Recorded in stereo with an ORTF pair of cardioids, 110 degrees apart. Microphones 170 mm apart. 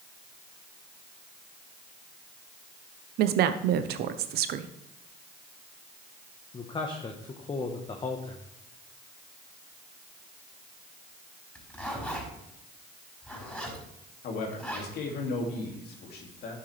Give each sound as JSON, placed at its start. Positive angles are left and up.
{"t": 3.2, "sound": "a woman speaking", "azimuth_deg": -70, "distance_m": 0.9}
{"t": 6.5, "sound": "a man speaking", "azimuth_deg": 30, "distance_m": 1.2}
{"t": 11.6, "sound": "a zipper", "azimuth_deg": 10, "distance_m": 6.0}
{"t": 14.2, "sound": "a man speaking", "azimuth_deg": 70, "distance_m": 2.5}